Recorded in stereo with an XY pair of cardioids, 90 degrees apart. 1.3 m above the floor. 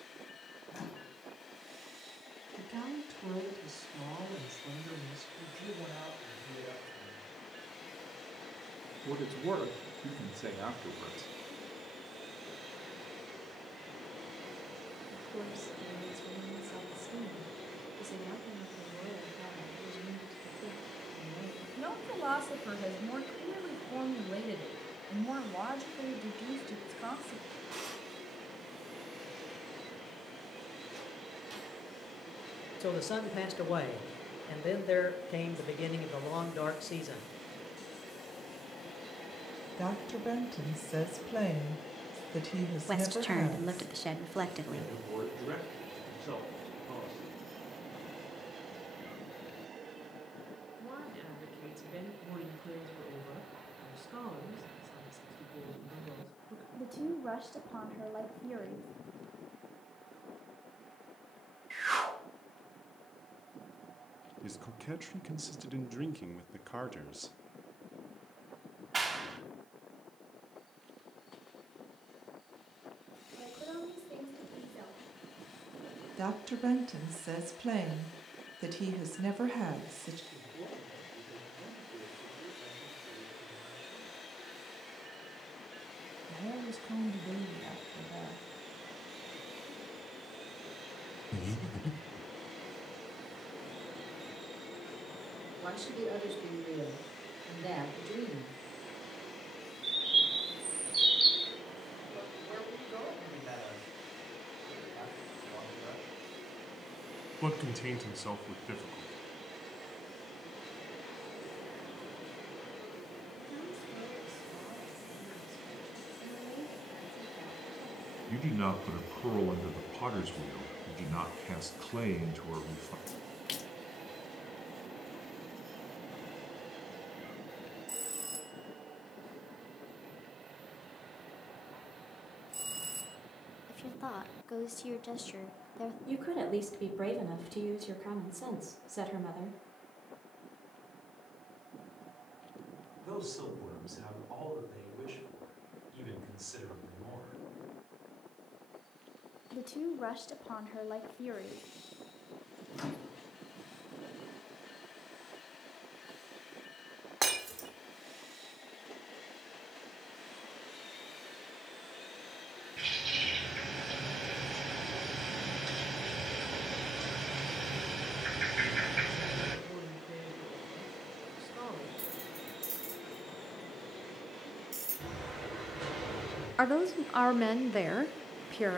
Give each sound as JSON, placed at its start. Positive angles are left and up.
{"t": 0.7, "sound": "a microwave", "azimuth_deg": 55, "distance_m": 1.0}
{"t": 2.6, "sound": "a woman speaking", "azimuth_deg": -45, "distance_m": 2.0}
{"t": 5.4, "sound": "a man speaking", "azimuth_deg": -60, "distance_m": 4.5}
{"t": 9.1, "sound": "a man speaking", "azimuth_deg": -50, "distance_m": 1.2}
{"t": 15.1, "sound": "a woman speaking", "azimuth_deg": -55, "distance_m": 2.0}
{"t": 21.8, "sound": "a woman speaking", "azimuth_deg": -25, "distance_m": 1.3}
{"t": 27.5, "sound": "a drawer", "azimuth_deg": -60, "distance_m": 3.5}
{"t": 32.8, "sound": "a man speaking", "azimuth_deg": 65, "distance_m": 0.9}
{"t": 39.8, "sound": "a woman speaking", "azimuth_deg": -10, "distance_m": 0.9}
{"t": 42.9, "sound": "a woman speaking", "azimuth_deg": -25, "distance_m": 0.8}
{"t": 44.7, "sound": "a man speaking", "azimuth_deg": -70, "distance_m": 2.5}
{"t": 50.8, "sound": "a woman speaking", "azimuth_deg": -35, "distance_m": 2.0}
{"t": 52.2, "sound": "a woman speaking", "azimuth_deg": -40, "distance_m": 2.0}
{"t": 56.8, "sound": "a woman speaking", "azimuth_deg": -25, "distance_m": 0.8}
{"t": 61.7, "sound": "a whoosh", "azimuth_deg": -50, "distance_m": 2.0}
{"t": 64.4, "sound": "a man speaking", "azimuth_deg": -15, "distance_m": 0.6}
{"t": 68.9, "sound": "a clap", "azimuth_deg": -40, "distance_m": 1.1}
{"t": 73.3, "sound": "a woman speaking", "azimuth_deg": -60, "distance_m": 4.0}
{"t": 76.2, "sound": "a woman speaking", "azimuth_deg": -60, "distance_m": 1.0}
{"t": 80.3, "sound": "a man speaking", "azimuth_deg": -55, "distance_m": 4.5}
{"t": 86.3, "sound": "a woman speaking", "azimuth_deg": -30, "distance_m": 1.6}
{"t": 91.3, "sound": "breathing", "azimuth_deg": 25, "distance_m": 0.7}
{"t": 95.6, "sound": "a woman speaking", "azimuth_deg": -60, "distance_m": 2.5}
{"t": 99.8, "sound": "a bird", "azimuth_deg": -50, "distance_m": 2.5}
{"t": 102.2, "sound": "a man speaking", "azimuth_deg": -60, "distance_m": 3.5}
{"t": 107.4, "sound": "a man speaking", "azimuth_deg": -5, "distance_m": 1.1}
{"t": 113.4, "sound": "a woman speaking", "azimuth_deg": -70, "distance_m": 2.5}
{"t": 118.3, "sound": "a man speaking", "azimuth_deg": -25, "distance_m": 1.5}
{"t": 123.1, "sound": "a splash", "azimuth_deg": 55, "distance_m": 0.5}
{"t": 127.9, "sound": "a bell", "azimuth_deg": -20, "distance_m": 1.0}
{"t": 133.7, "sound": "a woman speaking", "azimuth_deg": 30, "distance_m": 0.7}
{"t": 136.1, "sound": "a woman speaking", "azimuth_deg": -45, "distance_m": 1.5}
{"t": 143.0, "sound": "a man speaking", "azimuth_deg": -60, "distance_m": 4.5}
{"t": 149.5, "sound": "a woman speaking", "azimuth_deg": 60, "distance_m": 0.7}
{"t": 152.7, "sound": "a microwave", "azimuth_deg": 35, "distance_m": 0.6}
{"t": 157.2, "sound": "breaking glass", "azimuth_deg": -50, "distance_m": 1.5}
{"t": 162.8, "sound": "a bird", "azimuth_deg": -45, "distance_m": 2.5}
{"t": 169.7, "sound": "a woman speaking", "azimuth_deg": -30, "distance_m": 1.2}
{"t": 172.0, "sound": "keys jangling", "azimuth_deg": -60, "distance_m": 4.0}
{"t": 175.0, "sound": "an explosion", "azimuth_deg": -60, "distance_m": 4.5}
{"t": 176.6, "sound": "a woman speaking", "azimuth_deg": 0, "distance_m": 0.6}